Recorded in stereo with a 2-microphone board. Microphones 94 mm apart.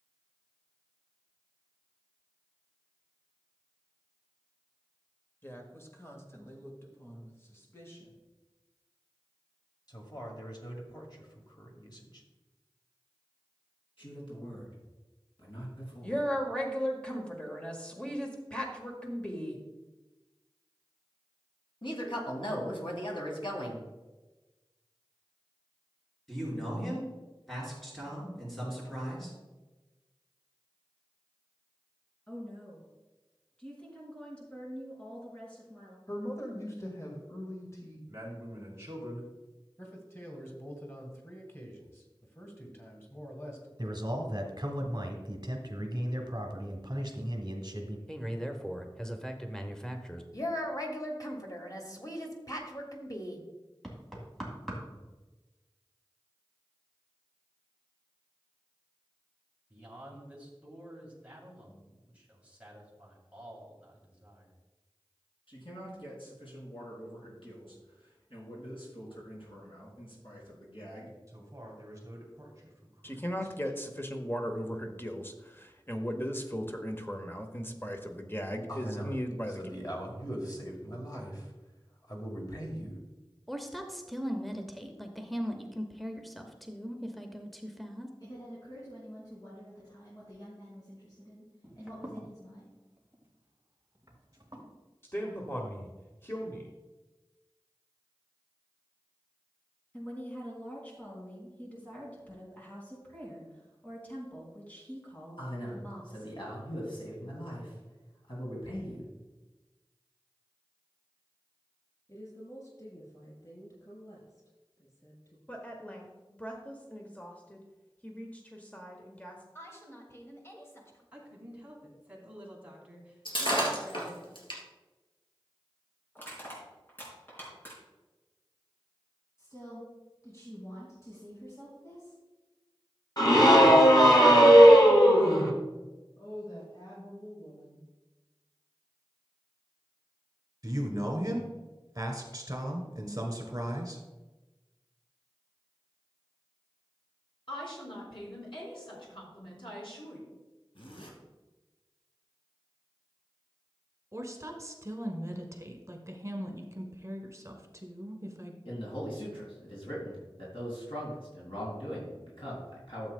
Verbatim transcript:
Jack was constantly looked upon with suspicion. So far, there is no departure from current usage. Shoot at the word, but not before. You're a regular comforter and as sweet as patchwork can be. Neither couple knows where the other is going. Do you know him? Asked Tom in some surprise. Oh no. Do you think I'm going to burden you all the rest of my life? Her mother used to have early tea, men, women, and children. Griffith Taylor's bolted on three occasions, the first two times more or less. They resolved that, come what might, the attempt to regain their property and punish the Indians should be. Machinery, therefore, has affected manufacturers. You're a regular comforter and as sweet as patchwork can be. Beyond this door is that alone which shall satisfy all thy desire. She cannot get sufficient water over her gills, and what does filter into her mouth in spite of the gag? So far, there is no departure from. She cannot get sufficient water over her gills, and what does filter into her mouth in spite of the gag is needed by the gag. Allen, you have saved my life. I will repay you. Or stop still and meditate, like the Hamlet you compare yourself to, if I go too fast. If it had occurred to anyone to wonder at the time what the young man was interested in, and what was in his mind. Stamp upon me, kill me. And when he had a large following, he desired to put up a house of prayer, or a temple, which he called Amen, said the owl, you have saved my life. I will repay you. It is the most dignified thing to come last, they said to him. But at length, breathless and exhausted, he reached her side and gasped, I shall not pay them any such compliment. I couldn't help it, said the little doctor. Still, did she want to save herself this? Oh, that admirable woman. Do you know him? Asked Tom in some surprise. I shall not pay them any such compliment, I assure you. Or stop still and meditate, like the Hamlet you compare yourself to, if I... In the Holy Sutras, it is written that those strongest in wrongdoing become by power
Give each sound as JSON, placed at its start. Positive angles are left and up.
{"t": 5.4, "sound": "a woman speaking", "side_deg": 25, "distance_m": 1.1}
{"t": 9.9, "sound": "a man speaking", "side_deg": 50, "distance_m": 1.9}
{"t": 14.0, "sound": "a man speaking", "side_deg": 70, "distance_m": 4.0}
{"t": 16.0, "sound": "a woman speaking", "side_deg": 10, "distance_m": 1.5}
{"t": 21.8, "sound": "a woman speaking", "side_deg": 65, "distance_m": 2.0}
{"t": 26.3, "sound": "a man speaking", "side_deg": 5, "distance_m": 4.5}
{"t": 32.3, "sound": "a woman speaking", "side_deg": 15, "distance_m": 4.5}
{"t": 36.1, "sound": "a man speaking", "side_deg": 35, "distance_m": 1.6}
{"t": 38.1, "sound": "a man speaking", "side_deg": -30, "distance_m": 3.0}
{"t": 39.8, "sound": "a man speaking", "side_deg": 25, "distance_m": 2.0}
{"t": 43.8, "sound": "a man speaking", "side_deg": -45, "distance_m": 1.2}
{"t": 48.1, "sound": "a man speaking", "side_deg": 5, "distance_m": 0.9}
{"t": 50.3, "sound": "a woman speaking", "side_deg": 40, "distance_m": 1.6}
{"t": 53.8, "sound": "knocking", "side_deg": 5, "distance_m": 2.0}
{"t": 59.7, "sound": "a man speaking", "side_deg": -15, "distance_m": 2.5}
{"t": 65.5, "sound": "a man speaking", "side_deg": 70, "distance_m": 4.0}
{"t": 71.3, "sound": "a man speaking", "side_deg": -35, "distance_m": 2.5}
{"t": 73.0, "sound": "a man speaking", "side_deg": 25, "distance_m": 0.9}
{"t": 78.7, "sound": "a man speaking", "side_deg": 45, "distance_m": 2.0}
{"t": 83.5, "sound": "a woman speaking", "side_deg": 0, "distance_m": 0.8}
{"t": 88.2, "sound": "a woman speaking", "side_deg": 45, "distance_m": 3.0}
{"t": 91.6, "sound": "footsteps", "side_deg": 0, "distance_m": 2.5}
{"t": 95.0, "sound": "a man speaking", "side_deg": 25, "distance_m": 1.0}
{"t": 99.9, "sound": "a woman speaking", "side_deg": 15, "distance_m": 3.5}
{"t": 105.4, "sound": "a man speaking", "side_deg": 60, "distance_m": 3.0}
{"t": 112.1, "sound": "a woman speaking", "side_deg": 40, "distance_m": 5.5}
{"t": 115.5, "sound": "a woman speaking", "side_deg": 15, "distance_m": 1.1}
{"t": 119.5, "sound": "a woman speaking", "side_deg": 30, "distance_m": 2.0}
{"t": 121.1, "sound": "a woman speaking", "side_deg": -15, "distance_m": 3.0}
{"t": 123.2, "sound": "breaking glass", "side_deg": 65, "distance_m": 2.5}
{"t": 126.2, "sound": "crushing", "side_deg": 25, "distance_m": 4.0}
{"t": 129.4, "sound": "a woman speaking", "side_deg": 35, "distance_m": 3.0}
{"t": 133.2, "sound": "a scream", "side_deg": 45, "distance_m": 2.5}
{"t": 136.2, "sound": "a woman speaking", "side_deg": 55, "distance_m": 3.5}
{"t": 140.6, "sound": "a man speaking", "side_deg": -40, "distance_m": 1.8}
{"t": 147.5, "sound": "a woman speaking", "side_deg": 65, "distance_m": 4.0}
{"t": 150.8, "sound": "a zipper", "side_deg": 65, "distance_m": 1.8}
{"t": 154.1, "sound": "a woman speaking", "side_deg": -30, "distance_m": 1.3}
{"t": 158.7, "sound": "a man speaking", "side_deg": 70, "distance_m": 3.5}